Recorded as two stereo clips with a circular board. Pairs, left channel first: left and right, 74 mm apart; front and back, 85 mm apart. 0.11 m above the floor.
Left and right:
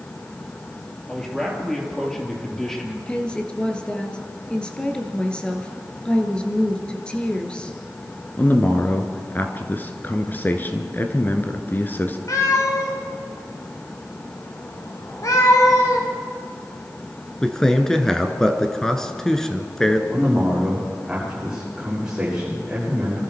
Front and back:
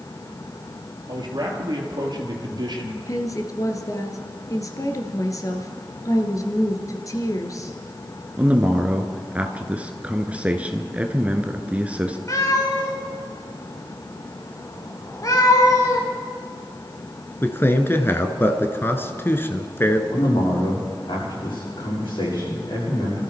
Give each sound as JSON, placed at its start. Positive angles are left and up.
{"t": 1.1, "sound": "a man speaking", "azimuth_deg": 170, "distance_m": 3.0}
{"t": 3.1, "sound": "a woman speaking", "azimuth_deg": 20, "distance_m": 1.7}
{"t": 8.4, "sound": "a man speaking", "azimuth_deg": 120, "distance_m": 1.3}
{"t": 12.3, "sound": "a cat meowing", "azimuth_deg": 50, "distance_m": 4.0}
{"t": 17.4, "sound": "a man speaking", "azimuth_deg": 15, "distance_m": 1.2}
{"t": 20.1, "sound": "a man speaking", "azimuth_deg": -5, "distance_m": 7.0}